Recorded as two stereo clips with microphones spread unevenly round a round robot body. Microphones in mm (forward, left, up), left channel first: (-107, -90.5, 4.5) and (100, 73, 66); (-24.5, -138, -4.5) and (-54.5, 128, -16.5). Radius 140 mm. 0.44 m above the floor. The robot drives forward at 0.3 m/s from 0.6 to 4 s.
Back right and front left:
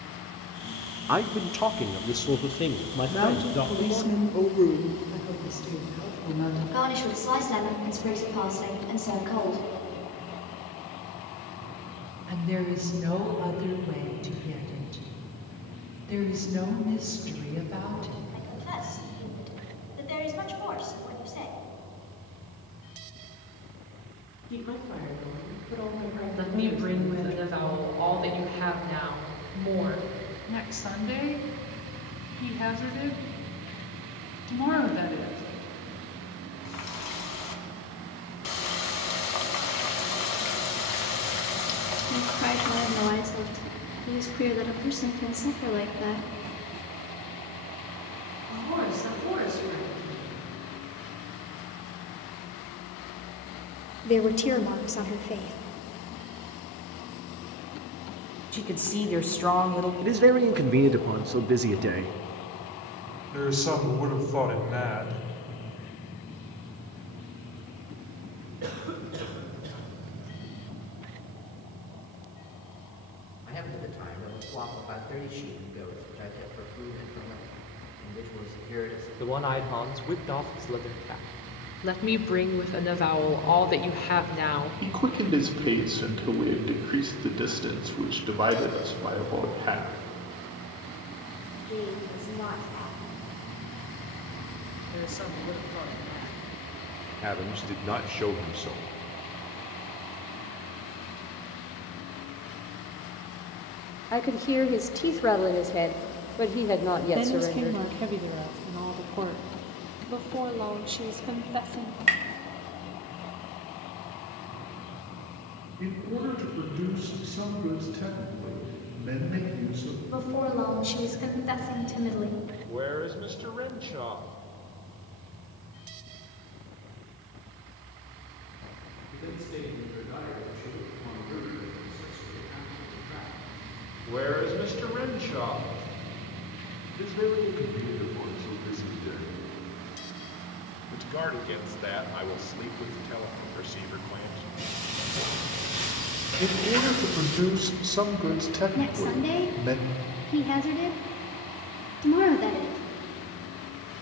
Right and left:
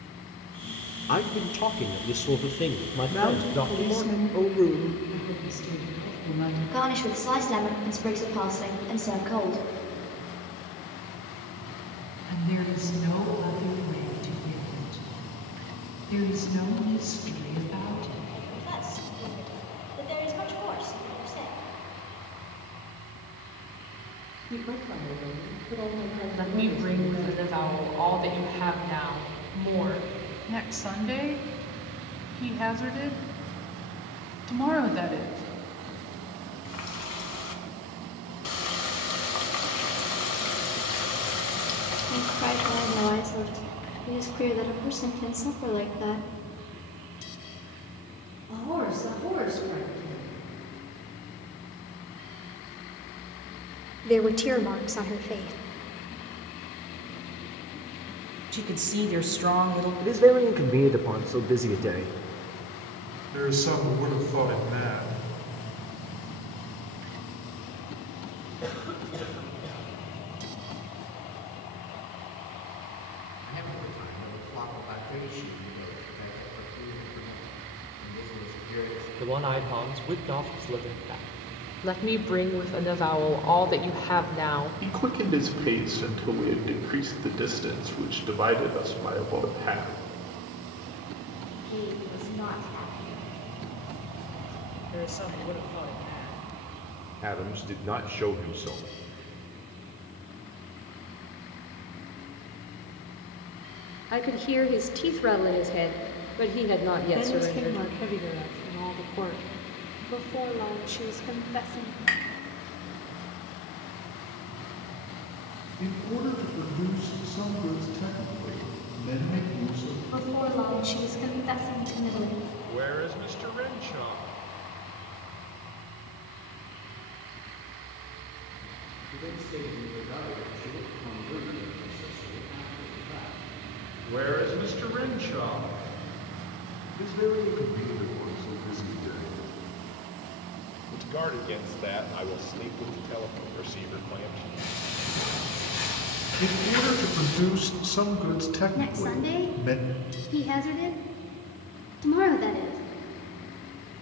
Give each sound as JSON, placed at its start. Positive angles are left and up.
{"t": 1.1, "sound": "a man speaking", "azimuth_deg": -65, "distance_m": 0.7}
{"t": 3.1, "sound": "a woman speaking", "azimuth_deg": -150, "distance_m": 1.1}
{"t": 5.1, "sound": "a woman speaking", "azimuth_deg": -85, "distance_m": 5.0}
{"t": 6.7, "sound": "a woman speaking", "azimuth_deg": -170, "distance_m": 4.0}
{"t": 12.3, "sound": "a woman speaking", "azimuth_deg": -45, "distance_m": 6.5}
{"t": 18.3, "sound": "a woman speaking", "azimuth_deg": -155, "distance_m": 5.0}
{"t": 24.5, "sound": "a woman speaking", "azimuth_deg": 175, "distance_m": 5.5}
{"t": 26.3, "sound": "a woman speaking", "azimuth_deg": 85, "distance_m": 3.0}
{"t": 30.5, "sound": "a woman speaking", "azimuth_deg": -175, "distance_m": 2.5}
{"t": 36.6, "sound": "a running tap", "azimuth_deg": -120, "distance_m": 2.5}
{"t": 42.1, "sound": "a woman speaking", "azimuth_deg": -145, "distance_m": 1.1}
{"t": 48.5, "sound": "a woman speaking", "azimuth_deg": 25, "distance_m": 5.5}
{"t": 54.0, "sound": "a woman speaking", "azimuth_deg": -175, "distance_m": 1.1}
{"t": 58.5, "sound": "a woman speaking", "azimuth_deg": 140, "distance_m": 1.6}
{"t": 60.0, "sound": "a man speaking", "azimuth_deg": 40, "distance_m": 0.7}
{"t": 63.3, "sound": "a man speaking", "azimuth_deg": 130, "distance_m": 3.0}
{"t": 68.6, "sound": "a cough", "azimuth_deg": 0, "distance_m": 1.6}
{"t": 73.5, "sound": "a man speaking", "azimuth_deg": -75, "distance_m": 4.5}
{"t": 79.2, "sound": "a man speaking", "azimuth_deg": 160, "distance_m": 1.4}
{"t": 81.8, "sound": "a woman speaking", "azimuth_deg": -160, "distance_m": 1.0}
{"t": 84.8, "sound": "a man speaking", "azimuth_deg": 120, "distance_m": 1.4}
{"t": 91.5, "sound": "a woman speaking", "azimuth_deg": -90, "distance_m": 2.0}
{"t": 94.9, "sound": "a man speaking", "azimuth_deg": -135, "distance_m": 2.0}
{"t": 97.2, "sound": "a man speaking", "azimuth_deg": 160, "distance_m": 0.9}
{"t": 104.1, "sound": "a woman speaking", "azimuth_deg": -90, "distance_m": 0.9}
{"t": 107.2, "sound": "a woman speaking", "azimuth_deg": -35, "distance_m": 0.7}
{"t": 110.1, "sound": "a woman speaking", "azimuth_deg": -40, "distance_m": 0.9}
{"t": 112.1, "sound": "tapping", "azimuth_deg": -30, "distance_m": 1.4}
{"t": 115.8, "sound": "a man speaking", "azimuth_deg": -20, "distance_m": 3.5}
{"t": 120.1, "sound": "a woman speaking", "azimuth_deg": -100, "distance_m": 4.5}
{"t": 122.7, "sound": "a man speaking", "azimuth_deg": 120, "distance_m": 1.4}
{"t": 129.1, "sound": "a man speaking", "azimuth_deg": 170, "distance_m": 5.5}
{"t": 134.1, "sound": "a man speaking", "azimuth_deg": 135, "distance_m": 4.0}
{"t": 136.9, "sound": "a man speaking", "azimuth_deg": -110, "distance_m": 4.5}
{"t": 140.9, "sound": "a man speaking", "azimuth_deg": -145, "distance_m": 1.8}
{"t": 144.6, "sound": "frying", "azimuth_deg": -30, "distance_m": 6.5}
{"t": 146.4, "sound": "a man speaking", "azimuth_deg": -45, "distance_m": 1.7}
{"t": 148.8, "sound": "a woman speaking", "azimuth_deg": -120, "distance_m": 0.9}